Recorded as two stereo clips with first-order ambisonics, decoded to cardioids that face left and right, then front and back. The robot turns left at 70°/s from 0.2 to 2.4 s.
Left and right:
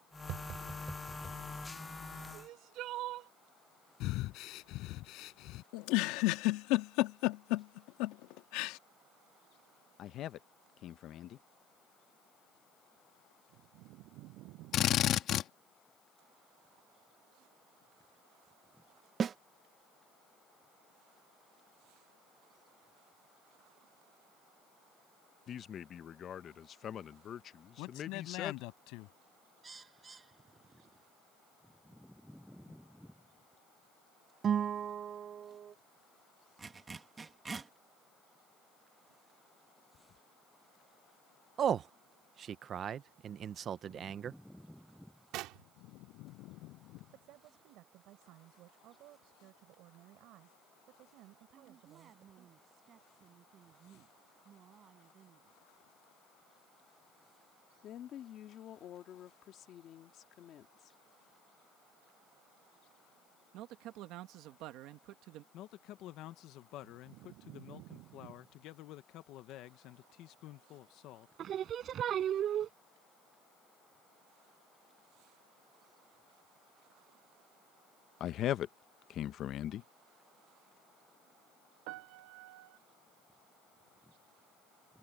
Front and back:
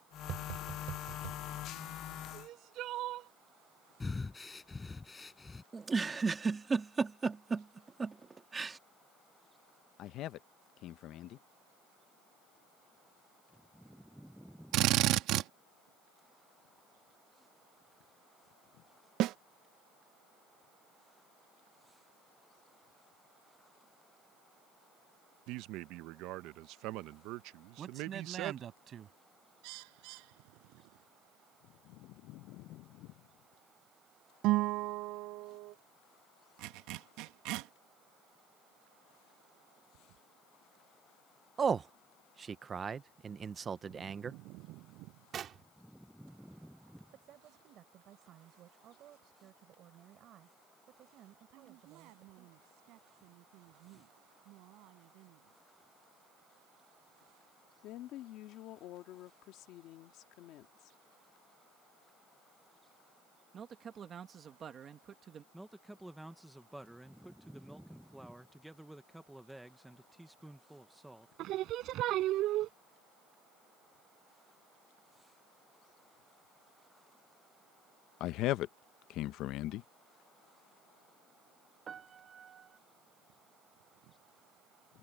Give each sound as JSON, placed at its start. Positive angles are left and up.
{"t": 0.3, "sound": "tapping", "azimuth_deg": -130}
{"t": 2.3, "sound": "crying", "azimuth_deg": -130}
{"t": 4.0, "sound": "breathing", "azimuth_deg": 75}
{"t": 5.7, "sound": "a giggle", "azimuth_deg": 105}
{"t": 10.0, "sound": "a man speaking", "azimuth_deg": 40}
{"t": 14.7, "sound": "a drill", "azimuth_deg": 140}
{"t": 19.2, "sound": "a snare drum", "azimuth_deg": -150}
{"t": 25.5, "sound": "a man speaking", "azimuth_deg": 150}
{"t": 27.8, "sound": "a man speaking", "azimuth_deg": 120}
{"t": 29.6, "sound": "a bird", "azimuth_deg": -165}
{"t": 34.4, "sound": "a guitar", "azimuth_deg": -150}
{"t": 36.6, "sound": "a zipper", "azimuth_deg": -165}
{"t": 39.9, "sound": "a toilet flushing", "azimuth_deg": 150}
{"t": 41.6, "sound": "a man speaking", "azimuth_deg": -125}
{"t": 45.3, "sound": "knocking", "azimuth_deg": -120}
{"t": 47.1, "sound": "a woman speaking", "azimuth_deg": -130}
{"t": 51.5, "sound": "a woman speaking", "azimuth_deg": -150}
{"t": 57.8, "sound": "a woman speaking", "azimuth_deg": 35}
{"t": 63.5, "sound": "a man speaking", "azimuth_deg": -120}
{"t": 65.5, "sound": "a man speaking", "azimuth_deg": 95}
{"t": 71.4, "sound": "singing", "azimuth_deg": -140}
{"t": 78.2, "sound": "a man speaking", "azimuth_deg": 40}
{"t": 81.9, "sound": "a piano", "azimuth_deg": -110}